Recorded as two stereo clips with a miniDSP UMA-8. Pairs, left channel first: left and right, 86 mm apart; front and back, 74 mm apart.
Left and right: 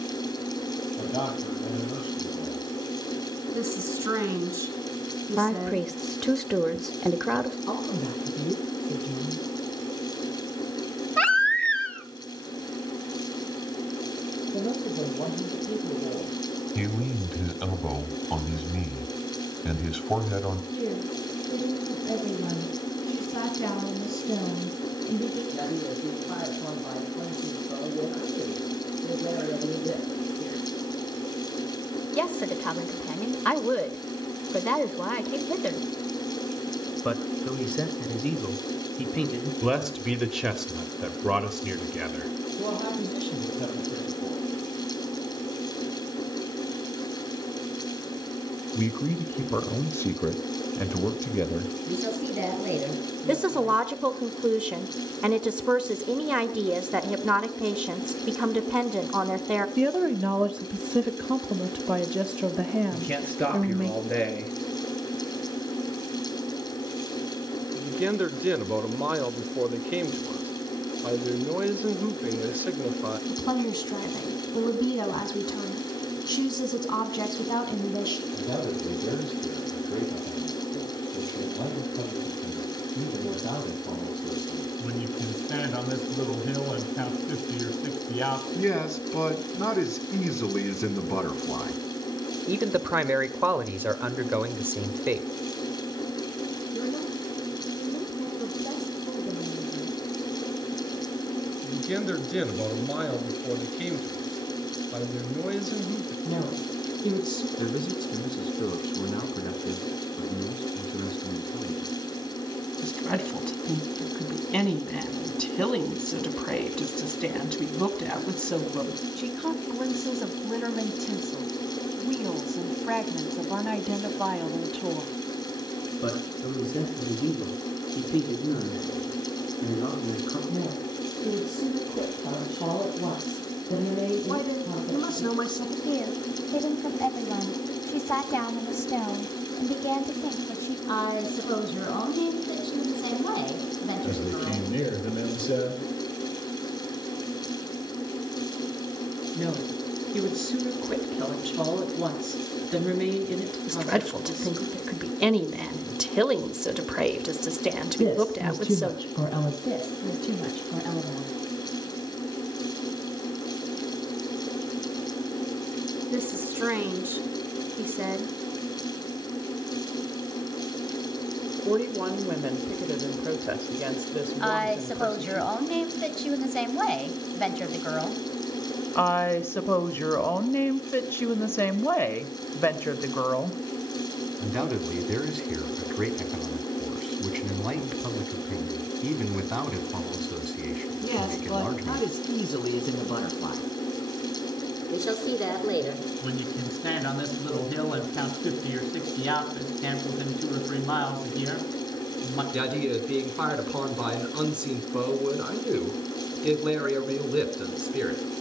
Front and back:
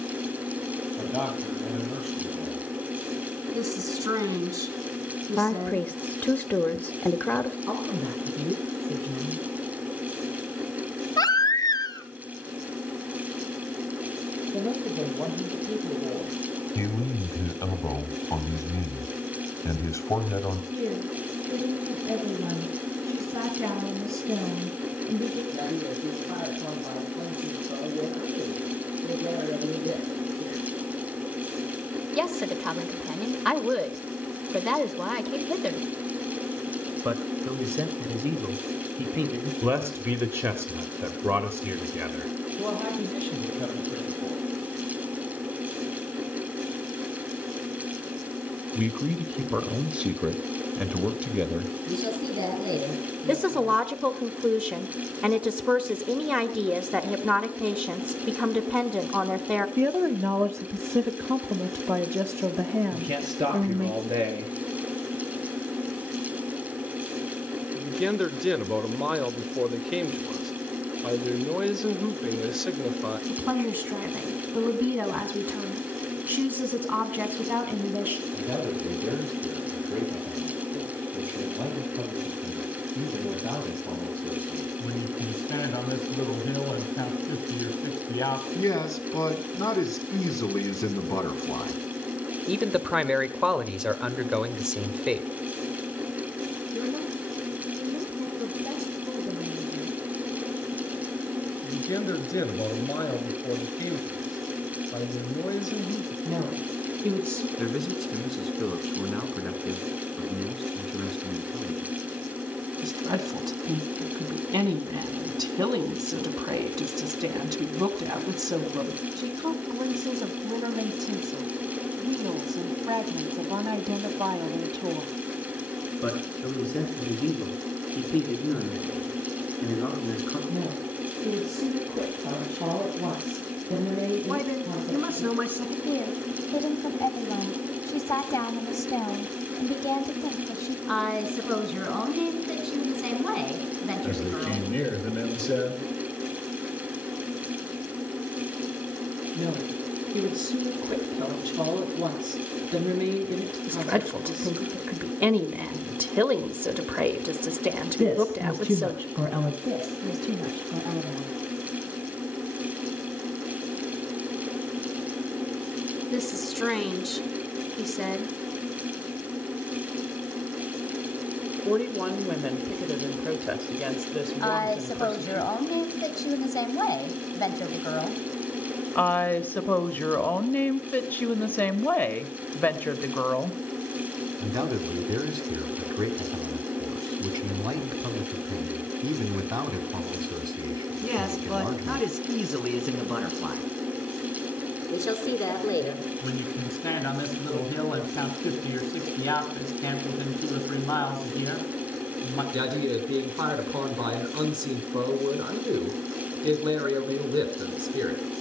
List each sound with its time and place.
1.0 s a man speaking: 100° left, 9.5 m
3.5 s a woman speaking: 150° right, 3.5 m
5.4 s a woman speaking: 10° left, 1.1 m
7.7 s a woman speaking: 125° left, 4 m
11.2 s a baby crying: 15° left, 1.4 m
14.5 s a woman speaking: 110° left, 10 m
16.8 s a man speaking: 10° left, 1.9 m
20.7 s a woman speaking: 135° left, 5.5 m
25.5 s a man speaking: 155° left, 5 m
32.1 s a woman speaking: 105° left, 1.3 m
37.0 s a man speaking: 155° left, 1.3 m
39.6 s a man speaking: 170° right, 1.6 m
42.6 s a man speaking: 115° left, 8.5 m
48.8 s a man speaking: 120° left, 1.0 m
51.9 s a woman speaking: 155° right, 6 m
53.3 s a woman speaking: 140° right, 1.0 m
59.8 s a woman speaking: 160° right, 1.0 m
62.9 s a man speaking: 160° left, 5 m
67.8 s a man speaking: 105° right, 0.8 m
73.3 s a woman speaking: 120° left, 3.5 m
78.3 s a man speaking: 125° left, 10 m
84.8 s a man speaking: 40° left, 2.5 m
88.5 s a man speaking: 45° left, 3 m
92.5 s a man speaking: 110° right, 1.0 m
96.7 s a woman speaking: 130° left, 4.5 m
101.6 s a man speaking: 5° left, 2 m
106.2 s a woman speaking: 125° left, 8.5 m
107.6 s a man speaking: 95° left, 3.5 m
112.8 s a woman speaking: 165° left, 3 m
119.2 s a woman speaking: straight behind, 1.8 m
126.0 s a man speaking: 70° left, 4 m
130.5 s a woman speaking: 140° left, 9 m
134.3 s a man speaking: 115° left, 3 m
135.8 s a woman speaking: 40° left, 1.9 m
140.9 s a woman speaking: 100° left, 4 m
144.0 s a man speaking: 80° left, 5.5 m
149.3 s a woman speaking: 175° left, 5.5 m
153.7 s a woman speaking: 165° right, 1.3 m
158.0 s a woman speaking: 120° left, 2.5 m
159.7 s a woman speaking: 170° left, 2.5 m
166.1 s a woman speaking: 85° right, 1.5 m
171.7 s a woman speaking: 115° right, 1.2 m
174.4 s a woman speaking: 10° left, 1.7 m
178.9 s a woman speaking: 50° left, 1.2 m
184.4 s a man speaking: 175° right, 3 m
191.0 s a man speaking: 100° left, 3 m
194.9 s a woman speaking: 45° left, 3.5 m
196.2 s a man speaking: 50° left, 4 m
202.5 s a man speaking: 165° right, 3.5 m